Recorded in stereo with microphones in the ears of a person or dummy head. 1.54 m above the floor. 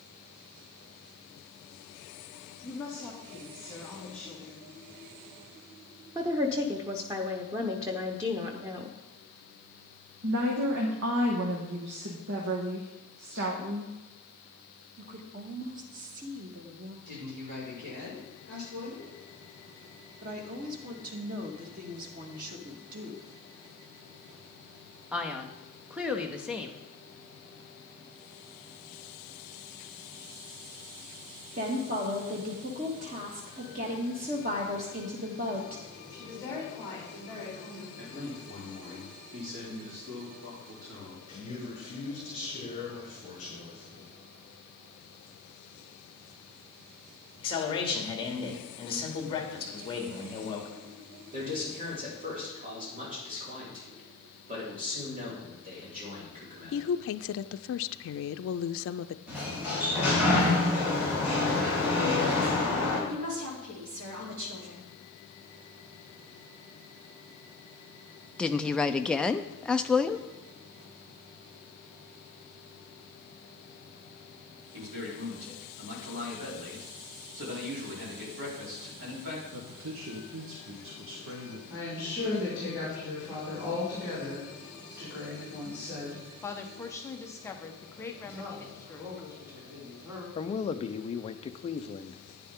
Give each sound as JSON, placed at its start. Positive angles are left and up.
{"t": 2.6, "sound": "a woman speaking", "side_deg": 5, "distance_m": 1.8}
{"t": 6.2, "sound": "a woman speaking", "side_deg": -10, "distance_m": 0.8}
{"t": 10.2, "sound": "a woman speaking", "side_deg": -65, "distance_m": 1.2}
{"t": 15.0, "sound": "a woman speaking", "side_deg": -40, "distance_m": 1.6}
{"t": 17.1, "sound": "a woman speaking", "side_deg": -60, "distance_m": 6.0}
{"t": 20.2, "sound": "a woman speaking", "side_deg": -45, "distance_m": 1.9}
{"t": 25.1, "sound": "a man speaking", "side_deg": -10, "distance_m": 1.1}
{"t": 31.6, "sound": "a woman speaking", "side_deg": -40, "distance_m": 1.4}
{"t": 36.1, "sound": "a woman speaking", "side_deg": 15, "distance_m": 3.5}
{"t": 38.0, "sound": "a man speaking", "side_deg": -80, "distance_m": 5.0}
{"t": 41.3, "sound": "a man speaking", "side_deg": 30, "distance_m": 6.0}
{"t": 47.4, "sound": "a man speaking", "side_deg": 20, "distance_m": 2.5}
{"t": 51.3, "sound": "a man speaking", "side_deg": -45, "distance_m": 4.5}
{"t": 56.7, "sound": "a woman speaking", "side_deg": 70, "distance_m": 0.5}
{"t": 59.3, "sound": "a sliding door", "side_deg": -15, "distance_m": 5.5}
{"t": 63.1, "sound": "a woman speaking", "side_deg": -85, "distance_m": 3.5}
{"t": 68.4, "sound": "a woman speaking", "side_deg": 0, "distance_m": 0.5}
{"t": 74.7, "sound": "a man speaking", "side_deg": -75, "distance_m": 4.0}
{"t": 79.5, "sound": "a man speaking", "side_deg": -70, "distance_m": 1.2}
{"t": 81.7, "sound": "a woman speaking", "side_deg": -20, "distance_m": 5.0}
{"t": 86.4, "sound": "a woman speaking", "side_deg": 10, "distance_m": 0.9}
{"t": 88.2, "sound": "a man speaking", "side_deg": -20, "distance_m": 4.5}
{"t": 90.3, "sound": "a man speaking", "side_deg": 25, "distance_m": 0.6}